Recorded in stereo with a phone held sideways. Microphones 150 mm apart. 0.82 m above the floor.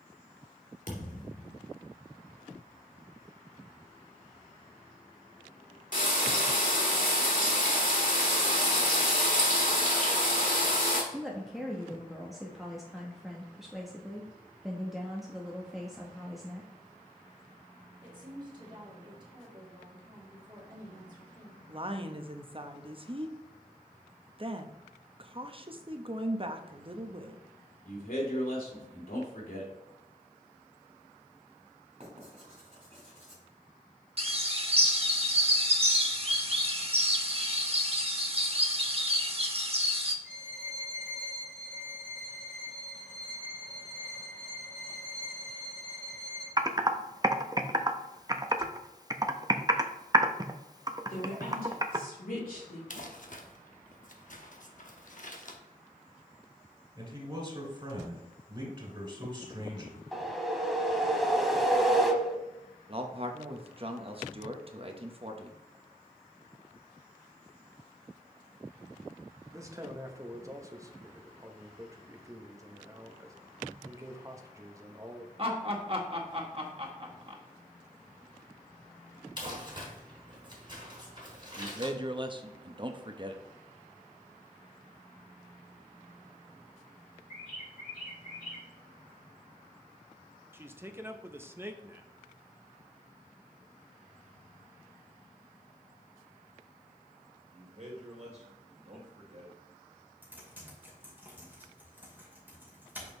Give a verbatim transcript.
Let me carry you, little girl, said Polly's kind friend persuasively, bending down to the little face on Polly's neck. It seemed to Dolly a terribly long time before any answer came. Lion is inside, is he? Then, cautiously going back a little way. You've had your lesson, and don't forget it. There were antics, richly kept. And he was her friend, linked to her so strangely. Law partner with John L. Stewart till eighteen forty. This town afterwards also supported the Parliament butchered the Athenians and their allies, and gave hostages and all of You've read your lesson, and don't forget it. She's taken up with a snake now. You've read your lesson, and don't forget it.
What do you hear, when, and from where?
0.9 s a thud: 75° left (ahead or behind), 2.5 m
5.9 s frying: 65° left (ahead or behind), 1.6 m
11.1 s a woman speaking: centre (ahead or behind), 0.8 m
18.0 s a woman speaking: 30° right (ahead or behind), 3 m
21.7 s a woman speaking: 40° right (ahead or behind), 0.7 m
27.9 s a man speaking: 75° left (ahead or behind), 2.5 m
32.0 s writing: 50° right (ahead or behind), 3 m
34.2 s a bird: 40° right (ahead or behind), 0.8 m
40.2 s a violin: 70° left (ahead or behind), 3 m
46.6 s typing on a keyboard: 25° right (ahead or behind), 0.5 m
51.1 s a woman speaking: 70° left (ahead or behind), 3 m
52.9 s crumpling: 60° left (ahead or behind), 0.9 m
57.0 s a man speaking: 30° right (ahead or behind), 2.5 m
60.1 s a whoosh: centre (ahead or behind), 0.8 m
62.9 s a man speaking: 40° right (ahead or behind), 0.9 m
69.5 s a man speaking: 20° right (ahead or behind), 0.8 m
75.4 s laughter: 40° right (ahead or behind), 1.6 m
79.4 s crumpling: 30° right (ahead or behind), 3.5 m
81.6 s a man speaking: 35° right (ahead or behind), 0.6 m
87.3 s a bird: 60° left (ahead or behind), 1.5 m
90.5 s a man speaking: 15° right (ahead or behind), 0.6 m
97.5 s a man speaking: 45° right (ahead or behind), 3 m
100.2 s typing on a keyboard: 10° right (ahead or behind), 2.5 m